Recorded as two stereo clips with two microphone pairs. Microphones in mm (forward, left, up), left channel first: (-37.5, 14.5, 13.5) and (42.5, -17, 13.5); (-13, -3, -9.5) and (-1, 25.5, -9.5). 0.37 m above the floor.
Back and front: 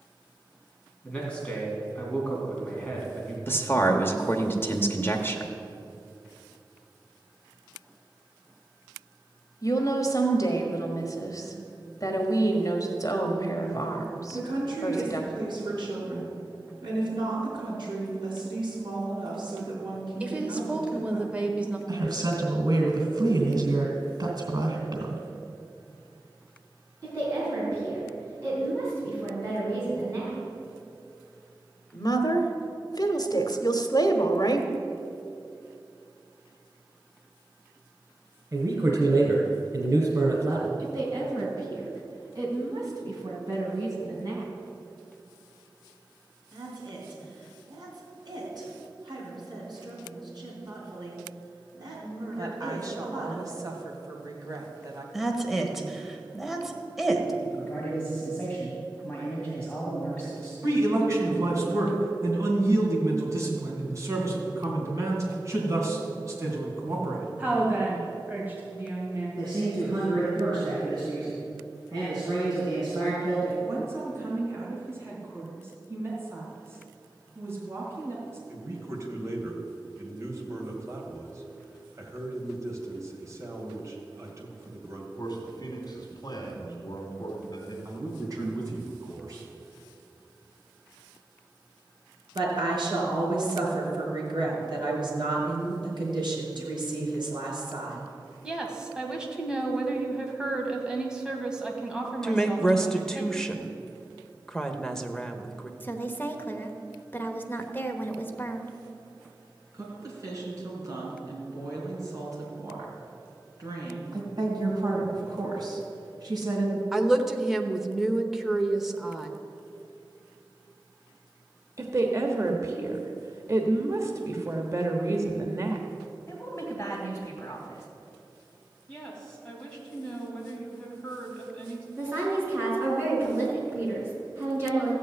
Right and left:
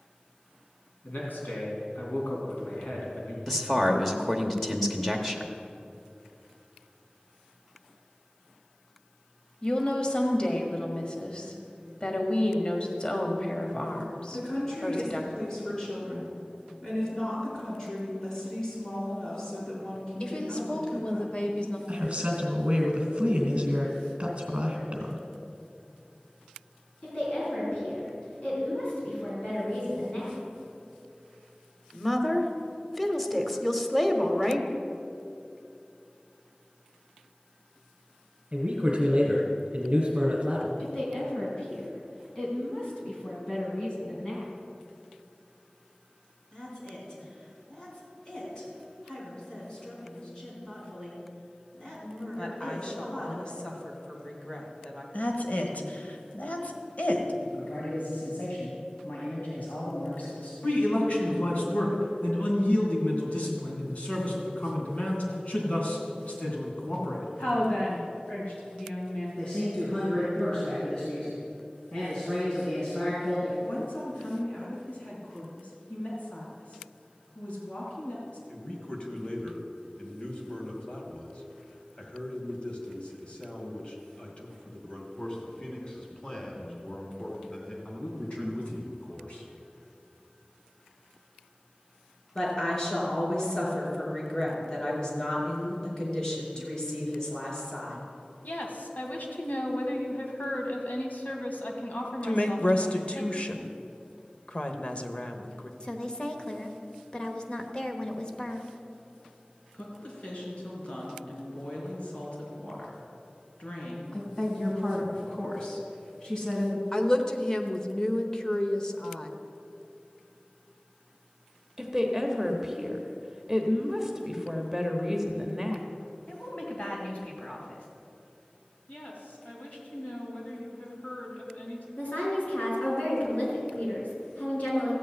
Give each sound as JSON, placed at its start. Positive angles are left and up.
{"t": 1.0, "sound": "a man speaking", "azimuth_deg": -125, "distance_m": 3.0}
{"t": 3.5, "sound": "a man speaking", "azimuth_deg": 170, "distance_m": 0.9}
{"t": 9.6, "sound": "a woman speaking", "azimuth_deg": -165, "distance_m": 1.4}
{"t": 14.3, "sound": "a woman speaking", "azimuth_deg": -50, "distance_m": 4.0}
{"t": 20.2, "sound": "a woman speaking", "azimuth_deg": -90, "distance_m": 1.0}
{"t": 21.9, "sound": "a woman speaking", "azimuth_deg": 15, "distance_m": 3.0}
{"t": 27.0, "sound": "a woman speaking", "azimuth_deg": -75, "distance_m": 4.5}
{"t": 31.9, "sound": "a woman speaking", "azimuth_deg": 165, "distance_m": 1.2}
{"t": 38.5, "sound": "a man speaking", "azimuth_deg": 25, "distance_m": 2.5}
{"t": 40.8, "sound": "a woman speaking", "azimuth_deg": -60, "distance_m": 4.0}
{"t": 46.5, "sound": "a woman speaking", "azimuth_deg": -50, "distance_m": 4.0}
{"t": 52.4, "sound": "a woman speaking", "azimuth_deg": -60, "distance_m": 2.0}
{"t": 55.1, "sound": "a woman speaking", "azimuth_deg": -110, "distance_m": 1.5}
{"t": 57.4, "sound": "a man speaking", "azimuth_deg": -130, "distance_m": 2.5}
{"t": 60.6, "sound": "a man speaking", "azimuth_deg": -70, "distance_m": 3.0}
{"t": 67.4, "sound": "a woman speaking", "azimuth_deg": -85, "distance_m": 2.0}
{"t": 69.4, "sound": "a man speaking", "azimuth_deg": -60, "distance_m": 4.0}
{"t": 73.6, "sound": "a woman speaking", "azimuth_deg": -80, "distance_m": 3.5}
{"t": 78.5, "sound": "a man speaking", "azimuth_deg": -65, "distance_m": 2.0}
{"t": 85.2, "sound": "a man speaking", "azimuth_deg": -160, "distance_m": 2.5}
{"t": 87.8, "sound": "a man speaking", "azimuth_deg": -65, "distance_m": 3.5}
{"t": 92.3, "sound": "a woman speaking", "azimuth_deg": -50, "distance_m": 4.0}
{"t": 98.4, "sound": "a woman speaking", "azimuth_deg": -100, "distance_m": 1.9}
{"t": 102.2, "sound": "a woman speaking", "azimuth_deg": -120, "distance_m": 1.0}
{"t": 105.8, "sound": "a woman speaking", "azimuth_deg": -150, "distance_m": 1.1}
{"t": 109.7, "sound": "a woman speaking", "azimuth_deg": -70, "distance_m": 4.0}
{"t": 114.1, "sound": "a woman speaking", "azimuth_deg": -50, "distance_m": 3.0}
{"t": 116.9, "sound": "a woman speaking", "azimuth_deg": -100, "distance_m": 0.8}
{"t": 121.8, "sound": "a woman speaking", "azimuth_deg": 0, "distance_m": 1.2}
{"t": 126.3, "sound": "a woman speaking", "azimuth_deg": -150, "distance_m": 3.0}
{"t": 128.9, "sound": "a woman speaking", "azimuth_deg": -125, "distance_m": 3.0}
{"t": 132.0, "sound": "a woman speaking", "azimuth_deg": -80, "distance_m": 4.5}